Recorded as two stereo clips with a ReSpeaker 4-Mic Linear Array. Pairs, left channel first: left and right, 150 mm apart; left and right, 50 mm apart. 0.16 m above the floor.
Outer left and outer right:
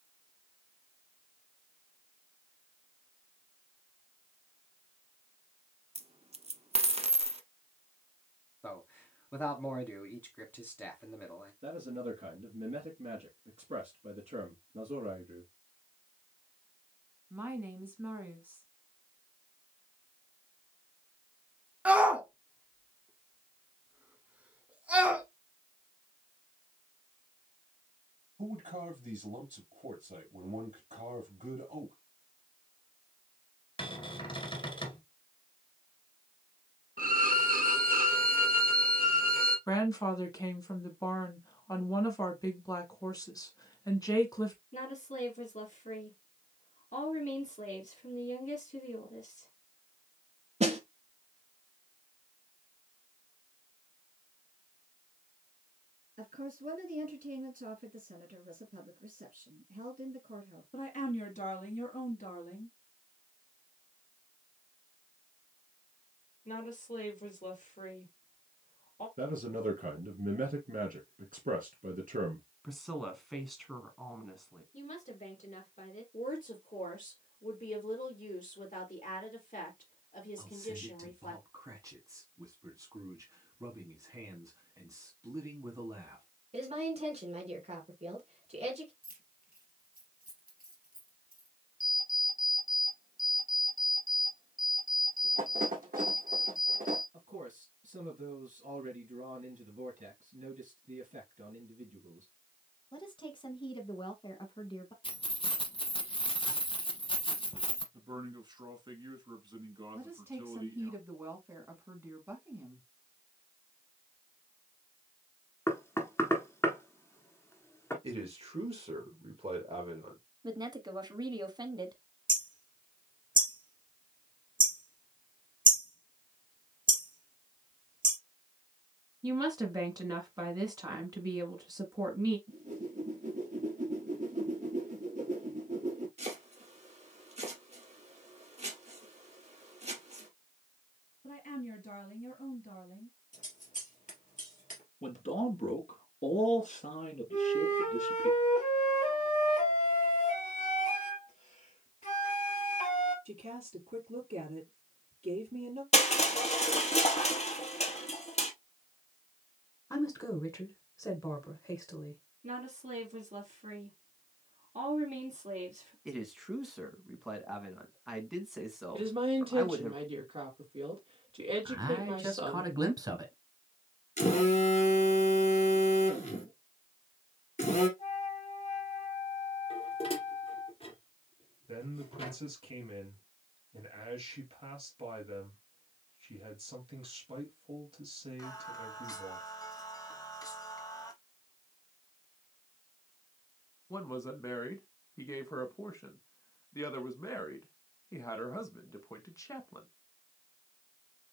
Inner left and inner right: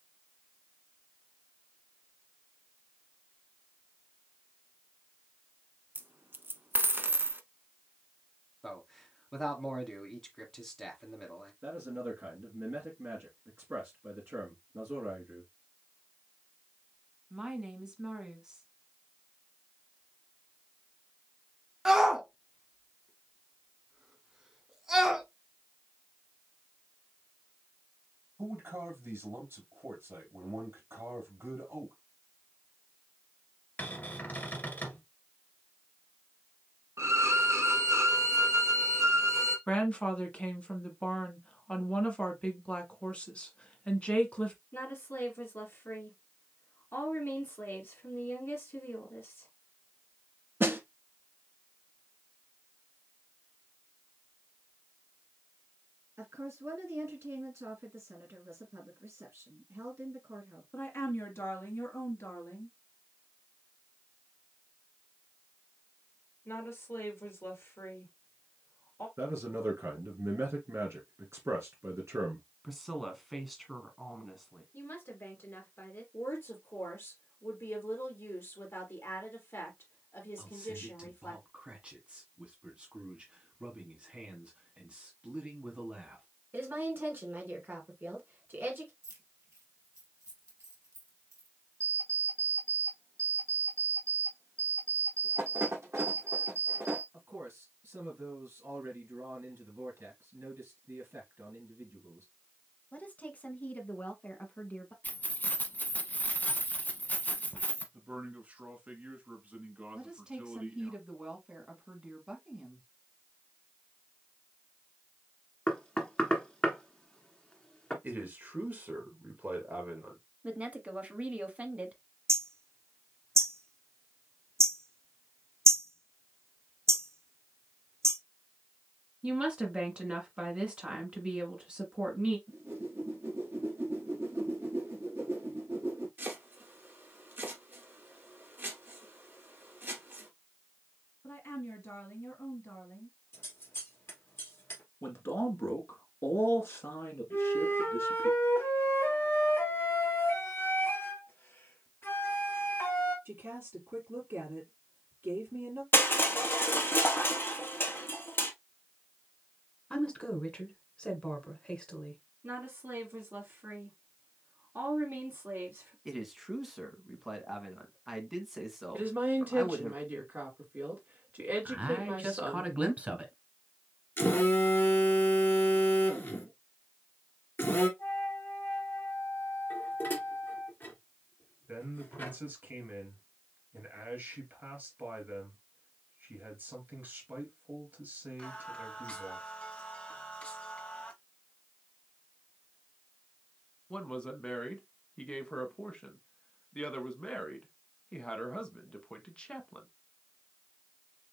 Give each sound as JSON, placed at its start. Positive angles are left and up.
{"t": 6.0, "sound": "a dropped coin", "side_deg": -45, "distance_m": 0.6}
{"t": 8.6, "sound": "a man speaking", "side_deg": 15, "distance_m": 1.3}
{"t": 11.6, "sound": "a man speaking", "side_deg": -50, "distance_m": 1.9}
{"t": 17.3, "sound": "a woman speaking", "side_deg": -10, "distance_m": 1.6}
{"t": 21.9, "sound": "a shout", "side_deg": -10, "distance_m": 1.1}
{"t": 28.4, "sound": "a man speaking", "side_deg": -55, "distance_m": 3.5}
{"t": 33.8, "sound": "a cupboard door", "side_deg": 35, "distance_m": 1.5}
{"t": 37.0, "sound": "a violin", "side_deg": -70, "distance_m": 1.0}
{"t": 39.7, "sound": "a woman speaking", "side_deg": 25, "distance_m": 1.5}
{"t": 44.7, "sound": "a woman speaking", "side_deg": 55, "distance_m": 2.5}
{"t": 50.6, "sound": "a snare drum", "side_deg": -50, "distance_m": 1.1}
{"t": 56.2, "sound": "a woman speaking", "side_deg": -65, "distance_m": 3.5}
{"t": 60.7, "sound": "a woman speaking", "side_deg": 60, "distance_m": 2.0}
{"t": 66.5, "sound": "a woman speaking", "side_deg": 60, "distance_m": 3.5}
{"t": 69.2, "sound": "a man speaking", "side_deg": -65, "distance_m": 3.0}
{"t": 72.6, "sound": "a woman speaking", "side_deg": 0, "distance_m": 1.7}
{"t": 74.7, "sound": "a woman speaking", "side_deg": 55, "distance_m": 2.5}
{"t": 76.1, "sound": "a woman speaking", "side_deg": 60, "distance_m": 3.0}
{"t": 80.4, "sound": "a man speaking", "side_deg": -20, "distance_m": 1.4}
{"t": 86.5, "sound": "a woman speaking", "side_deg": -45, "distance_m": 2.0}
{"t": 89.0, "sound": "keys jangling", "side_deg": -75, "distance_m": 3.5}
{"t": 91.8, "sound": "an alarm clock", "side_deg": -70, "distance_m": 2.5}
{"t": 97.1, "sound": "a man speaking", "side_deg": -55, "distance_m": 2.5}
{"t": 102.9, "sound": "a woman speaking", "side_deg": 35, "distance_m": 1.2}
{"t": 105.0, "sound": "keys jangling", "side_deg": 35, "distance_m": 1.0}
{"t": 107.9, "sound": "a man speaking", "side_deg": -30, "distance_m": 1.6}
{"t": 109.9, "sound": "a woman speaking", "side_deg": -15, "distance_m": 1.7}
{"t": 115.7, "sound": "knocking", "side_deg": 15, "distance_m": 1.3}
{"t": 118.0, "sound": "a man speaking", "side_deg": -40, "distance_m": 2.5}
{"t": 120.4, "sound": "a woman speaking", "side_deg": -30, "distance_m": 1.2}
{"t": 122.3, "sound": "hammering", "side_deg": -65, "distance_m": 1.0}
{"t": 129.2, "sound": "a woman speaking", "side_deg": -25, "distance_m": 1.5}
{"t": 132.5, "sound": "a whoosh", "side_deg": -55, "distance_m": 2.5}
{"t": 136.2, "sound": "chopping", "side_deg": -45, "distance_m": 2.5}
{"t": 141.2, "sound": "a woman speaking", "side_deg": 60, "distance_m": 3.0}
{"t": 143.3, "sound": "scissors", "side_deg": 60, "distance_m": 1.9}
{"t": 145.0, "sound": "a man speaking", "side_deg": 55, "distance_m": 1.8}
{"t": 147.3, "sound": "a flute", "side_deg": 55, "distance_m": 3.5}
{"t": 153.2, "sound": "a woman speaking", "side_deg": -45, "distance_m": 3.5}
{"t": 155.9, "sound": "crushing", "side_deg": 45, "distance_m": 1.0}
{"t": 159.9, "sound": "a woman speaking", "side_deg": 20, "distance_m": 1.6}
{"t": 162.4, "sound": "a woman speaking", "side_deg": -50, "distance_m": 3.0}
{"t": 166.1, "sound": "a man speaking", "side_deg": 0, "distance_m": 1.4}
{"t": 168.9, "sound": "a woman speaking", "side_deg": -40, "distance_m": 2.5}
{"t": 171.7, "sound": "a man speaking", "side_deg": -25, "distance_m": 1.3}
{"t": 174.2, "sound": "a phone buzzing", "side_deg": 50, "distance_m": 1.5}
{"t": 178.0, "sound": "a flute", "side_deg": 50, "distance_m": 1.7}
{"t": 179.7, "sound": "dishes clattering", "side_deg": 40, "distance_m": 1.5}
{"t": 181.7, "sound": "a man speaking", "side_deg": -40, "distance_m": 3.0}
{"t": 188.4, "sound": "singing", "side_deg": 25, "distance_m": 1.4}
{"t": 193.9, "sound": "a woman speaking", "side_deg": 20, "distance_m": 1.1}